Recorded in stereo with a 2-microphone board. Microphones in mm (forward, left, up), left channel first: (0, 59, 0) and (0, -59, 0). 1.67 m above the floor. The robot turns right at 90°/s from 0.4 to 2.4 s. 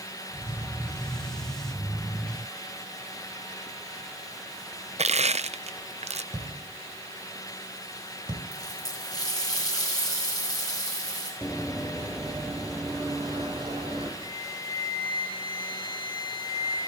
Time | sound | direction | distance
5.0 | crushing | 65° right (ahead or behind) | 0.5 m
6.3 | a thud | 40° right (ahead or behind) | 2 m
8.5 | a running tap | 35° left (ahead or behind) | 6 m
11.4 | running footsteps | 10° left (ahead or behind) | 2.5 m
14.2 | a flute | 50° right (ahead or behind) | 3 m